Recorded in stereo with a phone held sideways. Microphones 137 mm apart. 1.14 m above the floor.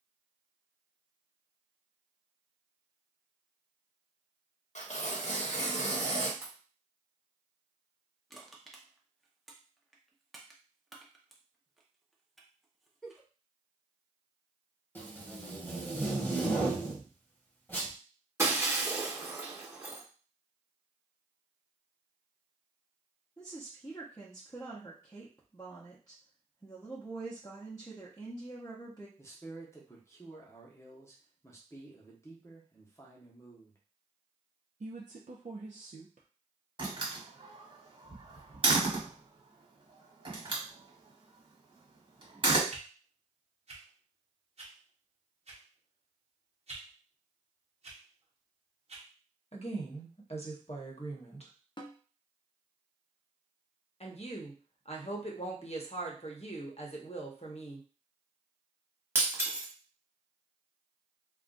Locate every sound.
4.8 s tearing paper: 65° left (ahead or behind), 0.8 m
6.4 s a pop: 15° right (ahead or behind), 0.5 m
8.3 s crushing: centre (ahead or behind), 0.6 m
13.0 s a giggle: 5° left (ahead or behind), 0.7 m
14.9 s tape being pulled: 15° left (ahead or behind), 1.1 m
18.4 s breaking glass: 20° right (ahead or behind), 1.0 m
23.4 s a woman speaking: 25° left (ahead or behind), 0.7 m
29.2 s a man speaking: 20° left (ahead or behind), 0.9 m
34.8 s a woman speaking: 65° right (ahead or behind), 0.5 m
36.8 s a door slam: 40° right (ahead or behind), 1.3 m
42.7 s a whoosh: 55° right (ahead or behind), 0.8 m
49.5 s a woman speaking: 55° left (ahead or behind), 0.9 m
51.8 s a snare drum: 40° left (ahead or behind), 0.5 m
54.0 s a woman speaking: 55° left (ahead or behind), 0.8 m
59.1 s breaking glass: 20° right (ahead or behind), 1.1 m